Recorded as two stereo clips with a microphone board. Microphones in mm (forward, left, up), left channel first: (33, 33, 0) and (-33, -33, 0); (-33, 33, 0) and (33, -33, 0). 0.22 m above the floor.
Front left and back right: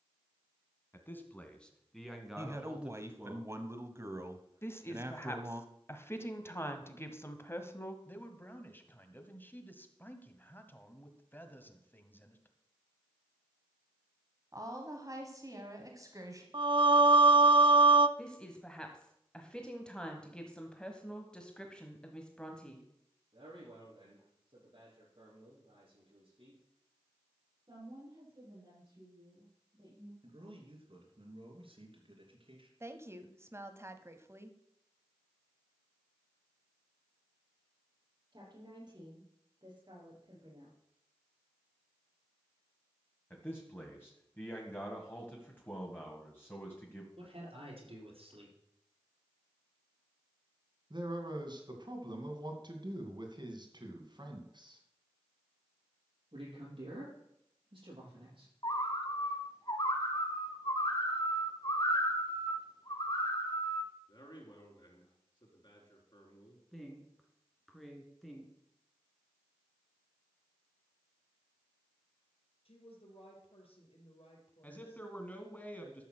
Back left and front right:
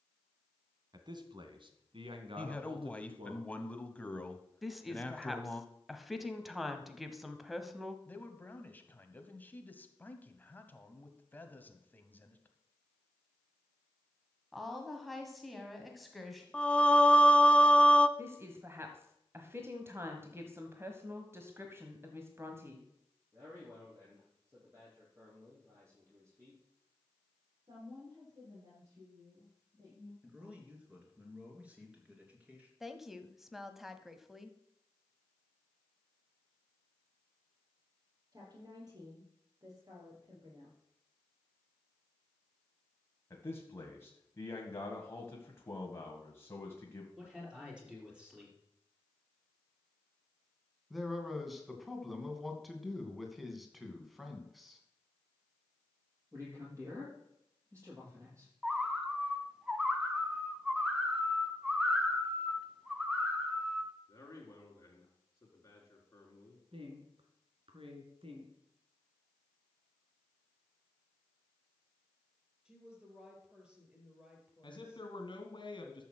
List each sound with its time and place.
0.9 s a man speaking: 15° right, 1.7 m; by 3.4 s 65° right, 2.5 m
2.4 s a man speaking: 160° right, 1.1 m
4.6 s a woman speaking: 45° left, 1.3 m
8.1 s a man speaking: 90° left, 1.4 m
14.5 s a woman speaking: 135° right, 1.6 m
16.5 s singing: 150° right, 0.6 m
18.2 s a woman speaking: 25° right, 1.4 m
23.3 s a man speaking: 105° right, 8 m
27.7 s a woman speaking: 95° right, 7 m
30.2 s a man speaking: 120° right, 3.5 m
32.8 s a woman speaking: 130° right, 1.0 m
38.3 s a woman speaking: 95° right, 5.5 m
43.3 s a man speaking: 100° left, 1.8 m
47.2 s a man speaking: 125° right, 4.5 m
50.9 s a man speaking: 135° right, 2 m
56.3 s a man speaking: 105° right, 8.5 m
58.6 s a bird: 40° left, 1.4 m
64.1 s a man speaking: 75° left, 4 m
66.7 s a woman speaking: 45° right, 3 m
72.7 s a woman speaking: 35° left, 4 m
74.6 s a man speaking: 115° left, 2.5 m